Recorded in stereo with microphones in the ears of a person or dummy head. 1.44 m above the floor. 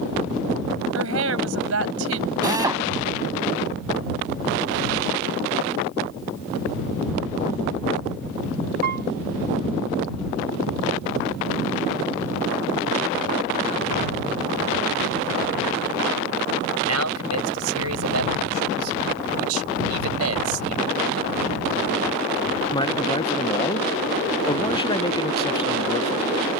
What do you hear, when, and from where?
0.9 s a woman speaking: 75° right (ahead or behind)
2.4 s a drill: 20° right (ahead or behind)
8.8 s a piano: 55° right (ahead or behind)
16.8 s a man speaking: 85° right
22.7 s a man speaking: 25° left (ahead or behind)